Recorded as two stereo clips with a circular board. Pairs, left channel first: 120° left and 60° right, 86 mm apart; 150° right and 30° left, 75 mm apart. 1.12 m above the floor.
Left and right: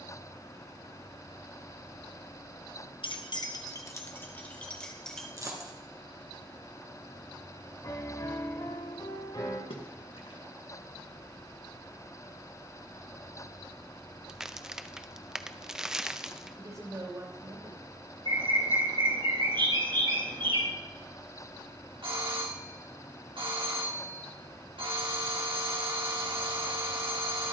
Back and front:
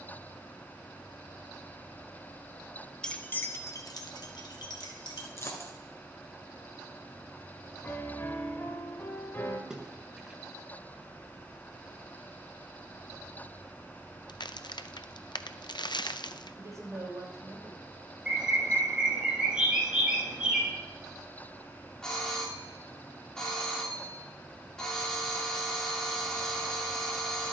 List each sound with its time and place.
3.0 s keys jangling: 130° left, 0.9 m; by 5.3 s 155° right, 2 m
5.4 s a dropped coin: 105° right, 2 m
7.8 s a piano: 155° left, 1.6 m
9.7 s a splash: 110° left, 1.7 m
14.3 s a crack: 145° right, 0.5 m
16.6 s a woman speaking: 15° right, 6.5 m
18.2 s a bird: 45° right, 4 m
22.0 s a doorbell: 65° right, 3.5 m